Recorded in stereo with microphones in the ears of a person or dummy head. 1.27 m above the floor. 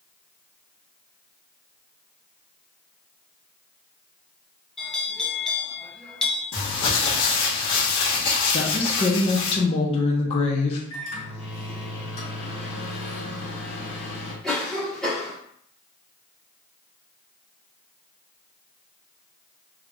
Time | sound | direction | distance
4.8 | a bell | centre (ahead or behind) | 0.6 m
6.5 | crumpling | 80° left | 1.6 m
8.5 | a woman speaking | 30° left (ahead or behind) | 0.9 m
10.9 | a microwave | 70° left (ahead or behind) | 1.9 m
14.4 | a cough | centre (ahead or behind) | 1.8 m